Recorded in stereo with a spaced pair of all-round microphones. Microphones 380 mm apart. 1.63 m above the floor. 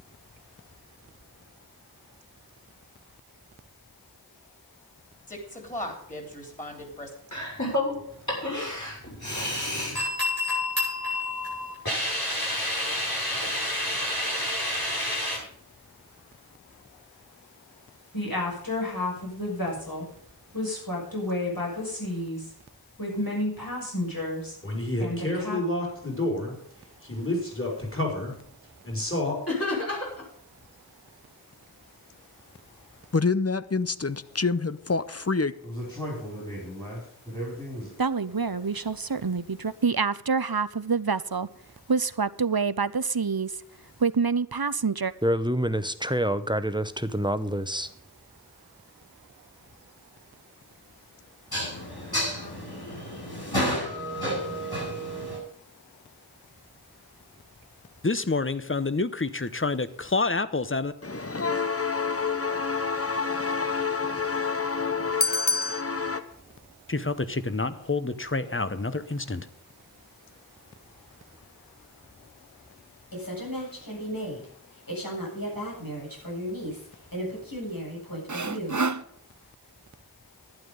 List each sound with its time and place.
5.3 s a woman speaking: 20° left (ahead or behind), 3.5 m
7.3 s laughter: 50° left (ahead or behind), 7 m
9.9 s a doorbell: 75° left (ahead or behind), 9 m
11.8 s a hiss: 65° left (ahead or behind), 9 m
18.1 s a woman speaking: 65° left (ahead or behind), 7 m
24.6 s a man speaking: 35° left (ahead or behind), 5 m
29.5 s laughter: 40° left (ahead or behind), 5.5 m
33.1 s a woman speaking: 40° left (ahead or behind), 0.6 m
35.6 s a man speaking: 10° left (ahead or behind), 5 m
38.0 s a woman speaking: 65° right (ahead or behind), 0.6 m
39.8 s a woman speaking: 70° right (ahead or behind), 0.6 m
45.2 s a man speaking: 10° right (ahead or behind), 0.7 m
51.5 s dishes clattering: 75° left (ahead or behind), 9.5 m
58.0 s a man speaking: 35° left (ahead or behind), 0.6 m
61.0 s a bell: 35° left (ahead or behind), 0.8 m
65.2 s a bell: 25° left (ahead or behind), 0.5 m
66.9 s a man speaking: 35° left (ahead or behind), 0.8 m
73.1 s a woman speaking: 60° left (ahead or behind), 8 m
78.3 s sawing: 50° right (ahead or behind), 0.6 m